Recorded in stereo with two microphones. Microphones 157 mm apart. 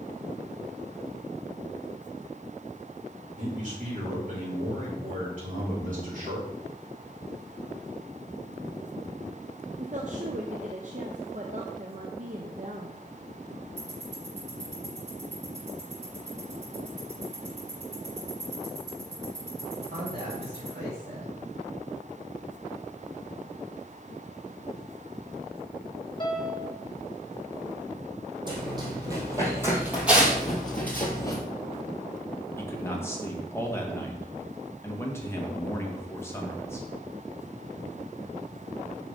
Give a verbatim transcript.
Hit speeder opening war inquired Tom of Mister Sharp. We felt sure we could get a chance to put up him on B and down. On that, Mister Clay said. He could not sleep all that night and went to him the morning before sunrise.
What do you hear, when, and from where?
3.4 s a man speaking: 55° right (ahead or behind), 4 m
9.8 s a woman speaking: 50° right (ahead or behind), 0.6 m
13.8 s ticking: 45° right (ahead or behind), 4 m
19.8 s a man speaking: 70° right (ahead or behind), 2.5 m
26.2 s a piano: 30° left (ahead or behind), 1.4 m
28.5 s running footsteps: 30° right (ahead or behind), 3.5 m; by 31.4 s 20° left (ahead or behind), 2 m
32.6 s a man speaking: 15° left (ahead or behind), 1.4 m